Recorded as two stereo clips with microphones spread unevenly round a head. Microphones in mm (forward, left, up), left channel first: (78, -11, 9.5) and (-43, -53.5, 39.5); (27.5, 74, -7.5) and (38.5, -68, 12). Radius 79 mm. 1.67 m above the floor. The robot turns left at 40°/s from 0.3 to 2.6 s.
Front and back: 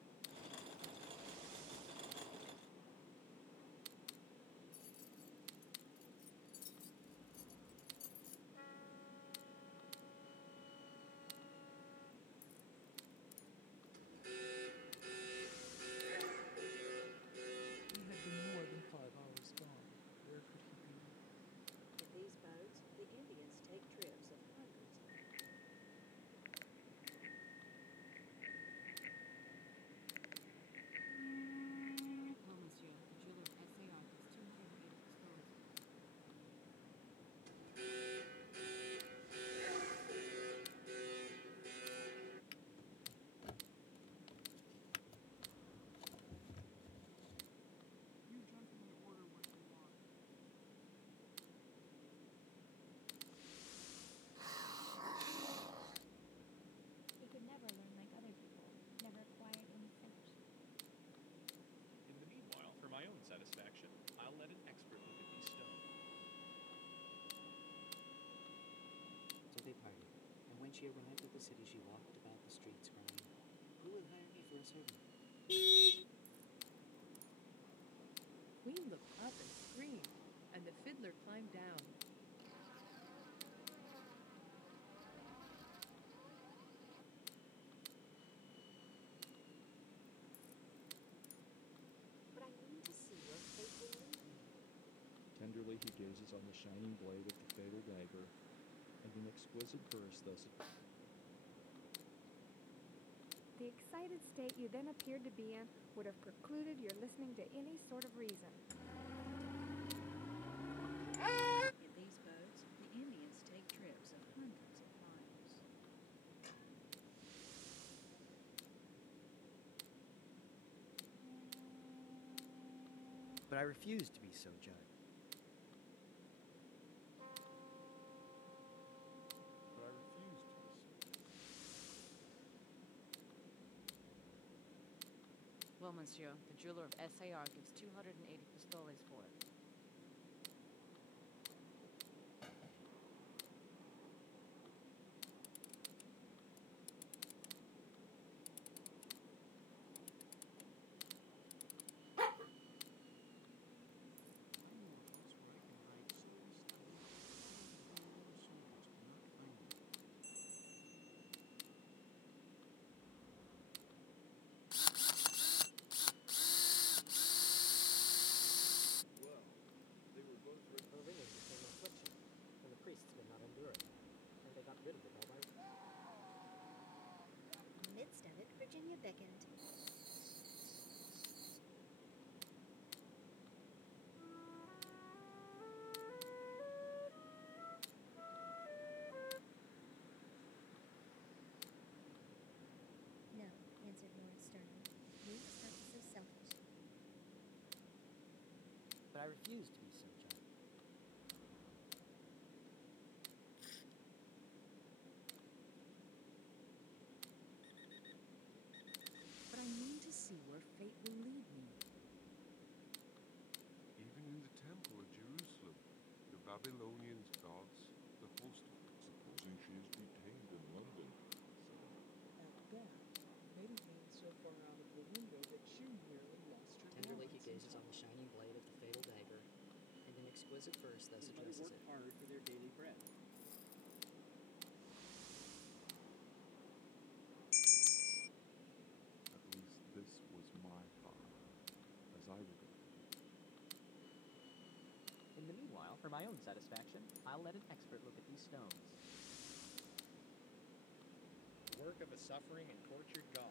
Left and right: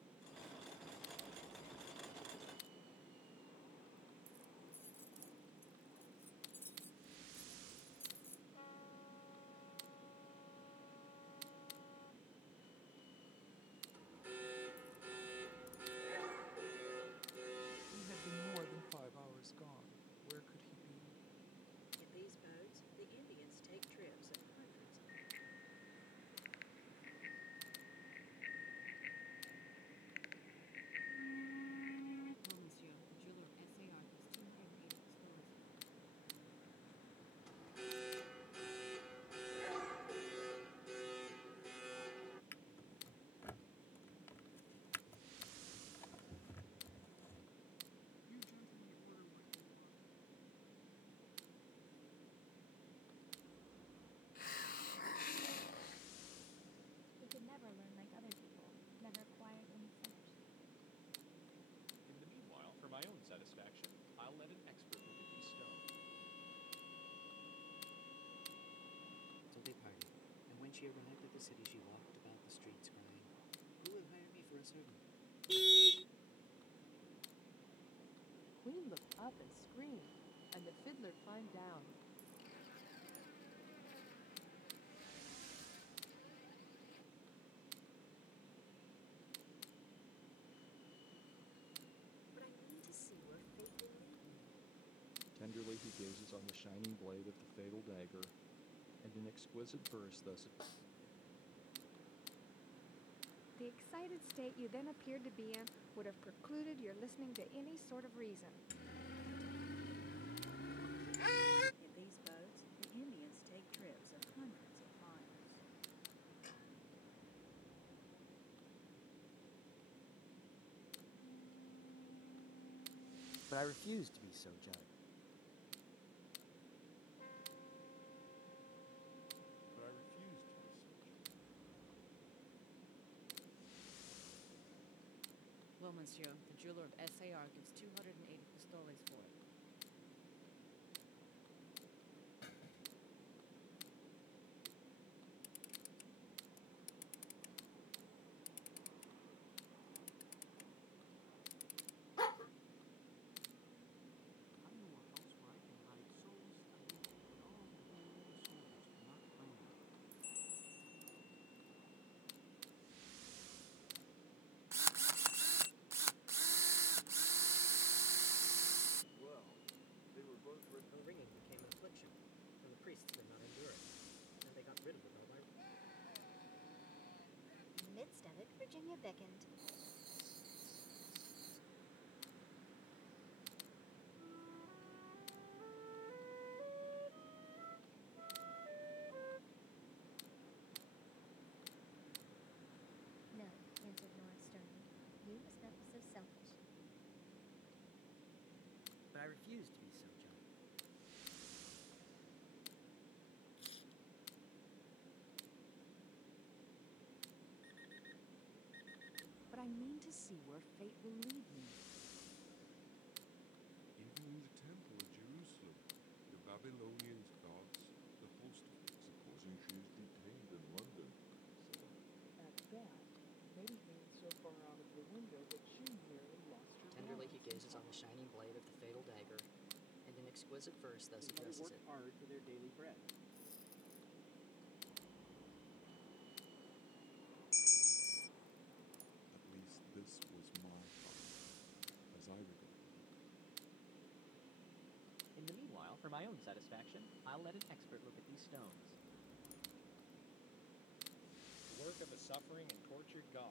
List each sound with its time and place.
4.7 s keys jangling: 20° left
8.5 s a trumpet: 50° left
13.9 s an alarm: 165° right
17.9 s a woman speaking: 5° left
22.0 s a woman speaking: 130° left
25.1 s a bicycle bell: 90° left
31.0 s a flute: 70° left
32.5 s a woman speaking: 145° left
37.5 s an alarm: 175° right
42.5 s a drawer: 25° left
48.3 s a woman speaking: 125° left
54.4 s a hiss: 135° left
57.2 s a woman speaking: 20° right
62.1 s a man speaking: 145° right
65.0 s a violin: 60° left
69.5 s a man speaking: 70° left
75.5 s a car horn: straight ahead
78.5 s a woman speaking: 165° left
82.4 s a zipper: 130° left
92.4 s a woman speaking: 105° left
95.3 s a man speaking: straight ahead
100.6 s a snare drum: 145° left
103.5 s a woman speaking: 175° right
108.7 s a siren: 95° left; by 111.7 s 100° left
111.8 s a woman speaking: 20° left
116.4 s a clap: 65° left
121.0 s a flute: 120° left
123.5 s a man speaking: 30° left
127.2 s a trumpet: 145° left
129.8 s a man speaking: 65° left
135.8 s a woman speaking: 85° right
142.4 s a squeak: 110° left
145.4 s a camera shutter: 80° left
152.2 s a dog barking: 160° left
154.6 s a woman speaking: 165° right
160.2 s a bell: 130° left
164.7 s a drill: 35° right
169.1 s a man speaking: 25° left
170.9 s a man speaking: 85° left
175.6 s a scream: 130° left
177.7 s a woman speaking: 175° right
179.6 s writing: 135° right
184.2 s a flute: 60° right
193.3 s a woman speaking: straight behind
199.1 s a man speaking: 110° right
203.6 s tearing paper: 45° left
207.6 s an alarm clock: 15° right
209.5 s a woman speaking: 175° right
214.0 s a man speaking: 65° right
219.0 s a man speaking: 150° right
222.4 s a woman speaking: 175° left
226.9 s a man speaking: straight ahead
231.2 s a man speaking: 165° right
233.3 s a dropped coin: 30° left
237.5 s a bell: 25° left
239.3 s a man speaking: 110° left
245.4 s a man speaking: 40° right
251.7 s a man speaking: 50° left